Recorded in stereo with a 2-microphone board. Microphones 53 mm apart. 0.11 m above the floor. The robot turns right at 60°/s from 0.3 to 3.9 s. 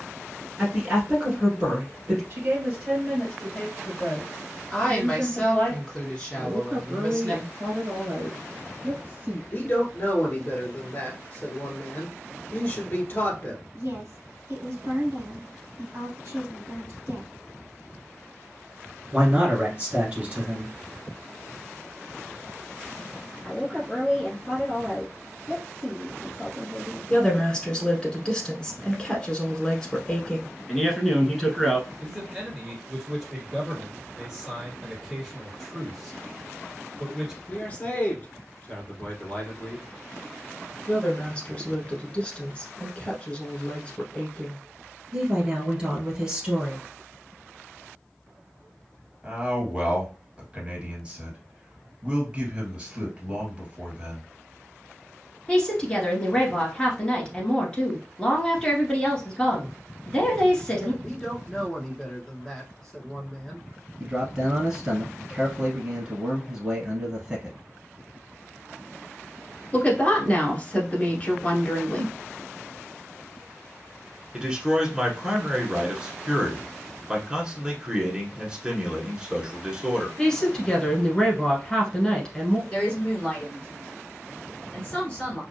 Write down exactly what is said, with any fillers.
At the epoch of her birth, she gave us ten minutes to take the boat. I myself concluded shallowly. We must never. Thought it all out. Let's see. We don't know any better than that, said one man. We should be taught better. Yes, it was burned down, and all the children burned to death. Why not erect statues to him? I woke up early and thought it all out. Let's see, consulted Lady. The other masters lived at a distance, and Ketch's old legs were aching. In the afternoon, he took her out. Is an enemy with which a government may sign an occasional truce, but which we are saved, shouted the boy delightedly. The other masters lived at a distance, and Ketch's old legs were aching. Levi now went on with his story. Oh, well, the Canadian said. We'll give him the slip long before then. They sit together in the Rehbock half the night, and more too, long after everybody else is gone. There they sit and... We don't know any better than that, said one man. He dropped down on his stomach and carefully began to worm his way under the thicket. Look at that now, said the Major wonderingly. It destroys my primary right of security by constantly creating and stimulating social disorder. They sit together in the Rehbock half the night, and more... There is moonlight in the season, and some sunlight.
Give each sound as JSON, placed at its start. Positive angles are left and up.
{"t": 0.6, "sound": "a woman speaking", "side_deg": -20, "distance_m": 1.3}
{"t": 2.3, "sound": "a woman speaking", "azimuth_deg": -50, "distance_m": 2.0}
{"t": 4.7, "sound": "a woman speaking", "side_deg": 20, "distance_m": 1.5}
{"t": 6.3, "sound": "a woman speaking", "side_deg": -35, "distance_m": 1.5}
{"t": 9.5, "sound": "a man speaking", "side_deg": 40, "distance_m": 1.4}
{"t": 13.7, "sound": "a woman speaking", "side_deg": -35, "distance_m": 1.3}
{"t": 19.1, "sound": "a man speaking", "side_deg": -25, "distance_m": 1.7}
{"t": 23.4, "sound": "a woman speaking", "side_deg": 5, "distance_m": 1.6}
{"t": 27.1, "sound": "a woman speaking", "side_deg": 20, "distance_m": 1.1}
{"t": 30.7, "sound": "a man speaking", "side_deg": 5, "distance_m": 1.2}
{"t": 32.0, "sound": "a man speaking", "side_deg": -5, "distance_m": 2.0}
{"t": 37.5, "sound": "a man speaking", "side_deg": 30, "distance_m": 1.3}
{"t": 40.9, "sound": "a woman speaking", "side_deg": 20, "distance_m": 1.1}
{"t": 45.1, "sound": "a woman speaking", "side_deg": -15, "distance_m": 1.0}
{"t": 49.2, "sound": "a man speaking", "side_deg": -20, "distance_m": 2.0}
{"t": 55.5, "sound": "a woman speaking", "side_deg": 20, "distance_m": 1.3}
{"t": 61.0, "sound": "a man speaking", "side_deg": 10, "distance_m": 1.2}
{"t": 64.0, "sound": "a man speaking", "side_deg": -15, "distance_m": 1.1}
{"t": 69.7, "sound": "a woman speaking", "side_deg": 30, "distance_m": 1.2}
{"t": 74.3, "sound": "a man speaking", "side_deg": -15, "distance_m": 1.0}
{"t": 80.2, "sound": "a woman speaking", "side_deg": 15, "distance_m": 1.1}
{"t": 82.7, "sound": "a woman speaking", "side_deg": 25, "distance_m": 1.7}